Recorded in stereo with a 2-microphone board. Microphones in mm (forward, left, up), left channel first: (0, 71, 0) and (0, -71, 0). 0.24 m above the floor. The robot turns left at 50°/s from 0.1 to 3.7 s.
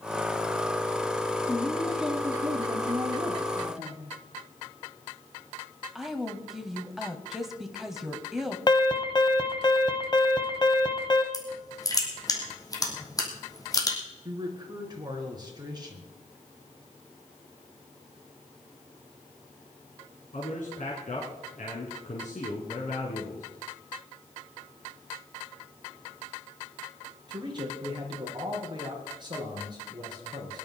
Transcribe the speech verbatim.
I won't give you up just because you're ill. We recur to our illustration. Others packed up and concealed their valuables. To reach it, we had to go all the way up Ceylon's west coast.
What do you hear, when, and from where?
1.5 s a woman speaking: 35° left, 2 m; by 4.1 s 75° right, 2 m
6.0 s a woman speaking: centre (ahead or behind), 1.6 m
8.7 s an alarm: 35° left (ahead or behind), 1.4 m
11.3 s crushing: 25° left (ahead or behind), 3 m
14.2 s a man speaking: 30° right (ahead or behind), 3.5 m
20.3 s a man speaking: 65° left (ahead or behind), 3 m
27.3 s a man speaking: 30° right (ahead or behind), 5 m